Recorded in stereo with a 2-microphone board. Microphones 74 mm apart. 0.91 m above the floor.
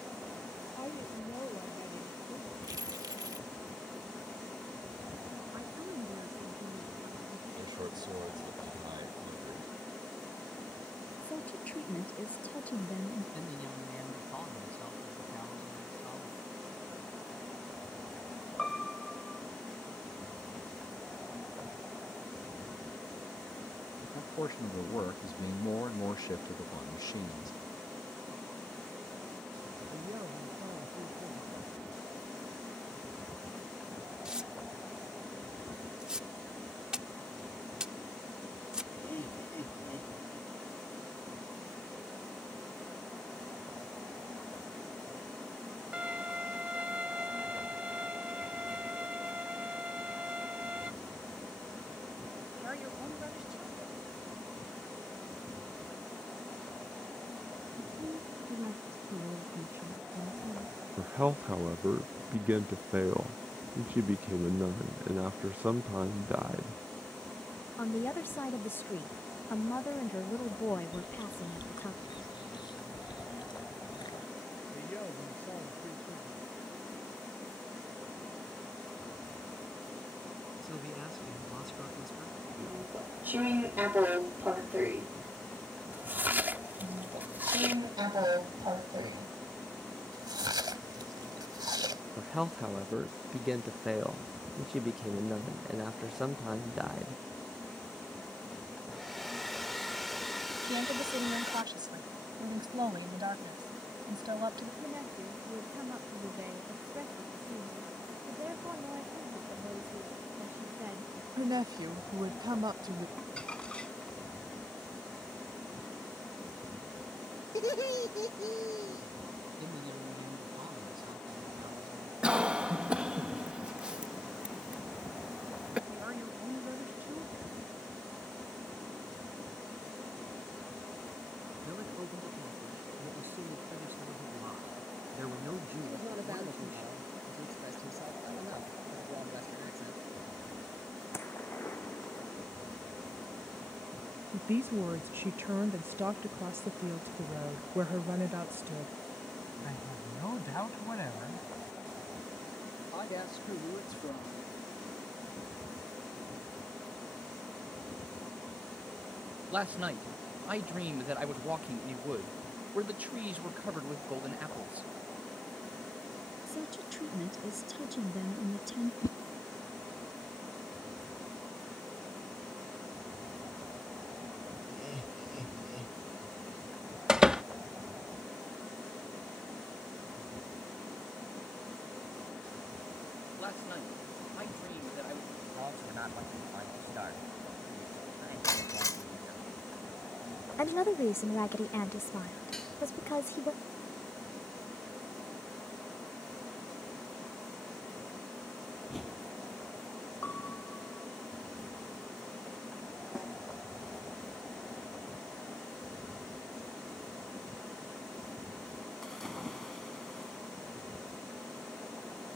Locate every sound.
0.8 s a woman speaking: 35° left (ahead or behind)
2.6 s keys jangling: 60° right (ahead or behind)
5.5 s a woman speaking: 50° right (ahead or behind)
7.6 s a man speaking: 80° right
11.2 s a woman speaking: 20° left (ahead or behind)
13.3 s a man speaking: 20° left (ahead or behind)
18.6 s a piano: 5° left (ahead or behind)
24.1 s a man speaking: 55° left (ahead or behind)
29.9 s a man speaking: 50° right (ahead or behind)
34.2 s tearing paper: 10° right (ahead or behind)
39.0 s laughter: 30° left (ahead or behind)
45.9 s a violin: 20° right (ahead or behind)
52.5 s a woman speaking: 10° right (ahead or behind)
57.8 s a woman speaking: 35° right (ahead or behind)
61.0 s a man speaking: 25° right (ahead or behind)
67.8 s a woman speaking: 30° left (ahead or behind)
70.9 s chewing: 85° left
74.7 s a man speaking: 25° left (ahead or behind)
80.6 s a man speaking: centre (ahead or behind)
82.6 s chewing: 25° right (ahead or behind)
86.8 s chewing: 70° right (ahead or behind)
92.2 s a man speaking: 5° right (ahead or behind)
98.9 s a hair dryer: centre (ahead or behind)
100.6 s a woman speaking: 70° right (ahead or behind)
104.8 s a woman speaking: 30° right (ahead or behind)
111.4 s a woman speaking: 65° right (ahead or behind)
113.2 s crumpling: 15° left (ahead or behind)
117.5 s laughter: 50° left (ahead or behind)
119.6 s a man speaking: 80° right
122.2 s a cough: 15° right (ahead or behind)
125.9 s a woman speaking: 25° right (ahead or behind)
131.6 s a man speaking: 30° right (ahead or behind)
135.8 s a man speaking: 45° right (ahead or behind)
141.1 s a gunshot: 35° left (ahead or behind)
144.3 s a woman speaking: 30° right (ahead or behind)
149.6 s a man speaking: 40° left (ahead or behind)
152.9 s a woman speaking: 65° left (ahead or behind)
159.5 s a man speaking: 20° right (ahead or behind)
166.5 s a woman speaking: centre (ahead or behind)
169.0 s a whoosh: 55° left (ahead or behind)
174.7 s laughter: centre (ahead or behind)
177.1 s a door slam: 10° right (ahead or behind)
183.4 s a man speaking: 30° left (ahead or behind)
185.5 s a man speaking: 35° right (ahead or behind)
188.4 s breaking glass: 50° left (ahead or behind)
190.6 s a woman speaking: 35° left (ahead or behind)
192.5 s dishes clattering: 5° left (ahead or behind)
198.8 s a whoosh: centre (ahead or behind)
200.2 s a piano: 25° left (ahead or behind)
203.2 s a snare drum: 5° right (ahead or behind)
209.0 s a splash: 5° left (ahead or behind)